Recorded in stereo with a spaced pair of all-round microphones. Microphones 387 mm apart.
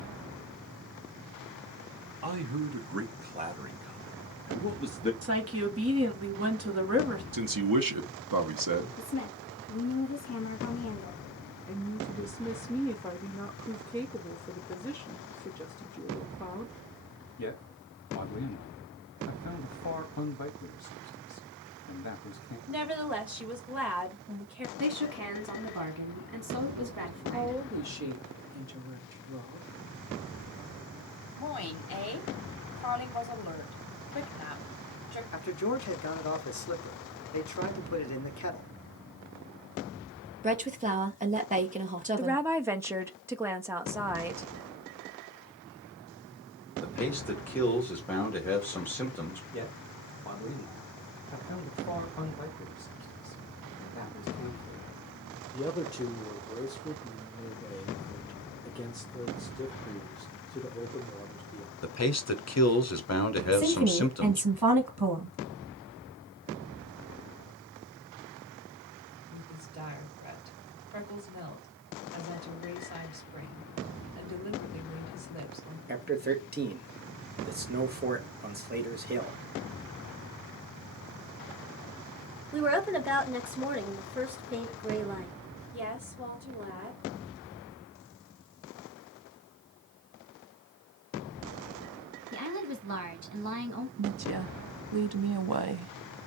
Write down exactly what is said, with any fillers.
I heard a great clattering coming. And what was that? Psyche obediently went to the river. Since you wish it, Bobby said. The smith, leaning with his hammer upon the anvil. And you to dismiss me if I do not prove capable for the position, suggested Julia Cloud. Yet, oddly enough, I found a far unlikelier substance, and that was Kent. Nevertheless, she was glad when the car- They shook hands on the bargain, and so it was ratified. How old is she? Interrupted Rob. Coin, eh? Carling was alert. Quick now. Jerk. After George had got it off his slipper, they tried to put it in the kettle. Dredge with flour and let bake in a hot oven. The rabbi ventured to glance outside. The paste that kills is bound to have some symptoms. Yet, oddly enough, I found a far unlikelier substance. That was painful. The other two were Braceford and Bay against the stiff breeze to the open waters beyond. The paste that kills is bound to have Symphony some symptoms. And symphonic poem. Dire threat, Freckles knelt, as at a wayside spring, and deliberately moved his lips on... Chapter thirteen, The Snow Fort on Slater's Hill. We were up and about next morning in the first faint gray light. Yes, Walter lad. The island was large and lying on... Mitya, lead me away.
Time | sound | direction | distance
2.2 | a man speaking | 75° right (ahead or behind) | 0.9 m
5.2 | a woman speaking | 35° right (ahead or behind) | 1.3 m
7.3 | a man speaking | 60° right (ahead or behind) | 0.8 m
9.0 | a woman speaking | 40° left (ahead or behind) | 0.8 m
11.7 | a woman speaking | 5° left (ahead or behind) | 0.8 m
17.4 | a man speaking | 45° left (ahead or behind) | 0.8 m
22.7 | a woman speaking | 5° right (ahead or behind) | 1.6 m
24.8 | a woman speaking | 55° right (ahead or behind) | 1.2 m
27.3 | a woman speaking | 10° right (ahead or behind) | 1.9 m
31.4 | a woman speaking | 65° left (ahead or behind) | 0.7 m
35.3 | a man speaking | 50° left (ahead or behind) | 0.6 m
40.4 | a woman speaking | 20° right (ahead or behind) | 0.9 m
42.2 | a woman speaking | 5° right (ahead or behind) | 0.5 m
46.8 | a man speaking | 5° left (ahead or behind) | 1.3 m
49.5 | a man speaking | 10° left (ahead or behind) | 1.4 m
55.5 | a man speaking | 10° left (ahead or behind) | 0.7 m
61.8 | a man speaking | 45° left (ahead or behind) | 0.6 m
63.5 | a woman speaking | 65° right (ahead or behind) | 1.3 m
69.3 | a woman speaking | 25° right (ahead or behind) | 2.5 m
75.9 | a man speaking | 25° right (ahead or behind) | 1.0 m
82.5 | a woman speaking | 5° right (ahead or behind) | 1.2 m
85.7 | a woman speaking | 5° right (ahead or behind) | 2.0 m
92.3 | a woman speaking | 45° right (ahead or behind) | 0.8 m
94.0 | a woman speaking | 75° right (ahead or behind) | 0.5 m